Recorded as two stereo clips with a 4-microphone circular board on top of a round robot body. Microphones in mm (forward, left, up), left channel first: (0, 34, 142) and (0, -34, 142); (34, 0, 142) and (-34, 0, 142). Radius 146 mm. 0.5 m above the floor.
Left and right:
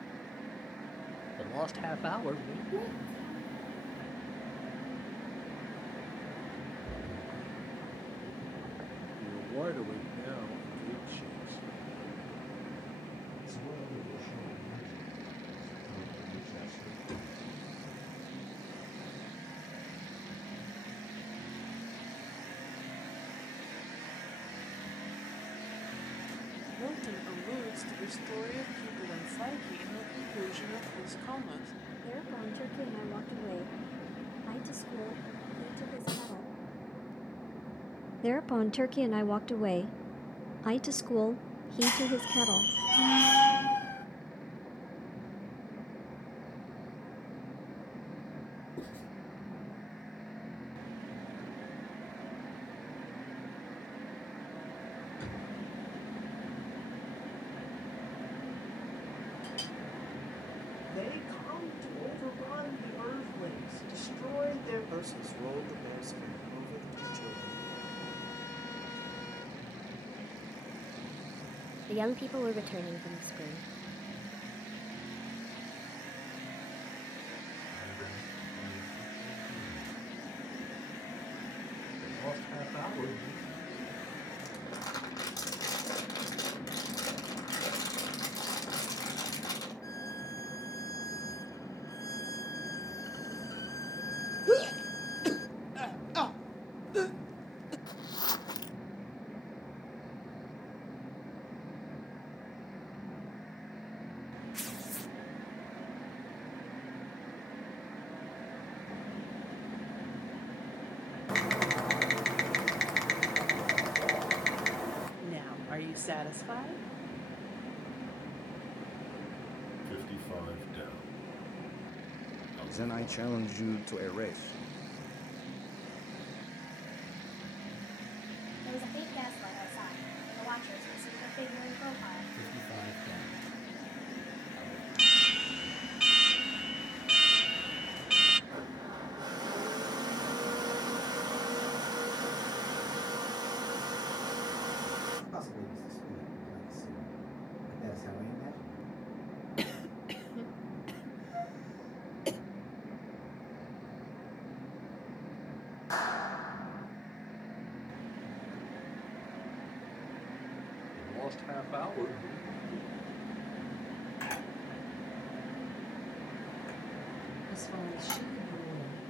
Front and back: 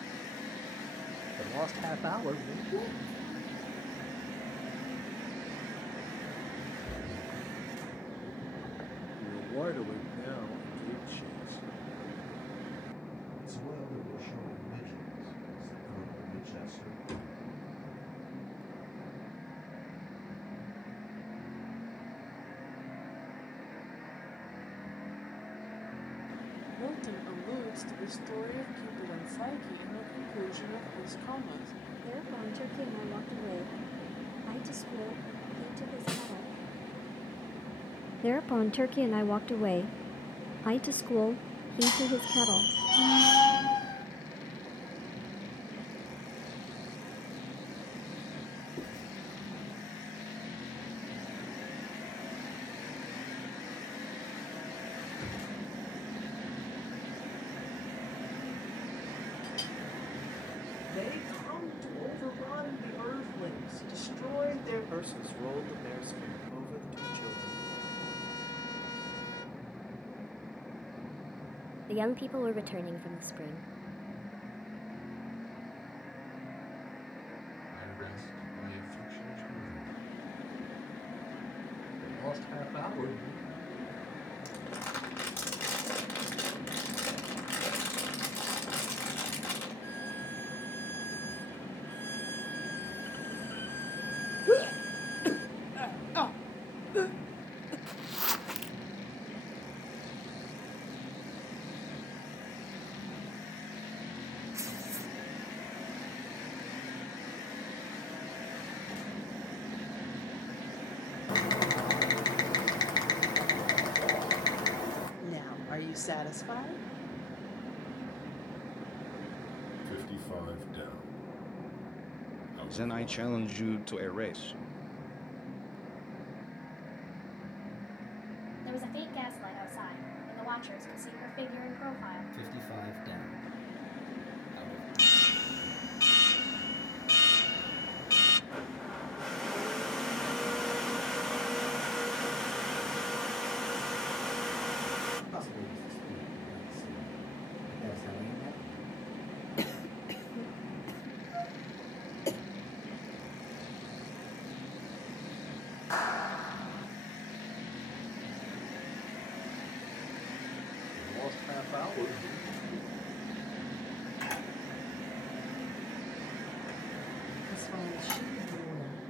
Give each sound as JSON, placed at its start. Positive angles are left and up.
{"t": 1.4, "sound": "a man speaking", "azimuth_deg": 175, "distance_m": 1.0}
{"t": 2.7, "sound": "a child speaking", "azimuth_deg": -25, "distance_m": 1.5}
{"t": 6.8, "sound": "a splash", "azimuth_deg": -55, "distance_m": 0.7}
{"t": 9.2, "sound": "a man speaking", "azimuth_deg": -45, "distance_m": 1.2}
{"t": 13.4, "sound": "a man speaking", "azimuth_deg": 60, "distance_m": 9.0}
{"t": 17.1, "sound": "a door slam", "azimuth_deg": 55, "distance_m": 4.5}
{"t": 26.8, "sound": "a woman speaking", "azimuth_deg": 0, "distance_m": 1.8}
{"t": 32.0, "sound": "a woman speaking", "azimuth_deg": 140, "distance_m": 1.5}
{"t": 36.1, "sound": "a snare drum", "azimuth_deg": 80, "distance_m": 1.4}
{"t": 38.2, "sound": "a woman speaking", "azimuth_deg": 25, "distance_m": 0.6}
{"t": 41.8, "sound": "a squeak", "azimuth_deg": 25, "distance_m": 1.0}
{"t": 48.8, "sound": "writing", "azimuth_deg": 25, "distance_m": 5.5}
{"t": 55.2, "sound": "a door slam", "azimuth_deg": 30, "distance_m": 7.0}
{"t": 59.4, "sound": "a clink", "azimuth_deg": 35, "distance_m": 4.5}
{"t": 60.9, "sound": "a woman speaking", "azimuth_deg": 40, "distance_m": 8.0}
{"t": 64.9, "sound": "a man speaking", "azimuth_deg": -110, "distance_m": 2.0}
{"t": 67.0, "sound": "a trumpet", "azimuth_deg": 40, "distance_m": 2.5}
{"t": 71.9, "sound": "a woman speaking", "azimuth_deg": -140, "distance_m": 0.7}
{"t": 77.7, "sound": "a man speaking", "azimuth_deg": 45, "distance_m": 10.0}
{"t": 82.0, "sound": "a man speaking", "azimuth_deg": 30, "distance_m": 6.5}
{"t": 84.5, "sound": "crumpling", "azimuth_deg": 60, "distance_m": 5.0}
{"t": 89.8, "sound": "a violin", "azimuth_deg": 55, "distance_m": 0.9}
{"t": 94.5, "sound": "a shout", "azimuth_deg": 10, "distance_m": 0.8}
{"t": 97.9, "sound": "a zipper", "azimuth_deg": 95, "distance_m": 0.8}
{"t": 104.5, "sound": "tearing paper", "azimuth_deg": 180, "distance_m": 1.5}
{"t": 111.3, "sound": "typing on a keyboard", "azimuth_deg": 5, "distance_m": 3.0}
{"t": 115.2, "sound": "a woman speaking", "azimuth_deg": -30, "distance_m": 2.0}
{"t": 119.8, "sound": "a man speaking", "azimuth_deg": 20, "distance_m": 4.5}
{"t": 122.7, "sound": "a man speaking", "azimuth_deg": 75, "distance_m": 1.0}
{"t": 128.7, "sound": "a woman speaking", "azimuth_deg": 40, "distance_m": 4.5}
{"t": 132.3, "sound": "a man speaking", "azimuth_deg": 40, "distance_m": 4.5}
{"t": 134.9, "sound": "an alarm", "azimuth_deg": -10, "distance_m": 0.5}
{"t": 138.5, "sound": "a blender", "azimuth_deg": -85, "distance_m": 1.7}
{"t": 145.3, "sound": "a man speaking", "azimuth_deg": 45, "distance_m": 7.5}
{"t": 149.6, "sound": "a cough", "azimuth_deg": 10, "distance_m": 1.4}
{"t": 151.3, "sound": "a flute", "azimuth_deg": -70, "distance_m": 2.5}
{"t": 155.9, "sound": "a clap", "azimuth_deg": 50, "distance_m": 3.5}
{"t": 161.0, "sound": "a man speaking", "azimuth_deg": 10, "distance_m": 4.0}
{"t": 164.2, "sound": "a camera shutter", "azimuth_deg": 40, "distance_m": 7.5}
{"t": 167.5, "sound": "a woman speaking", "azimuth_deg": 65, "distance_m": 6.5}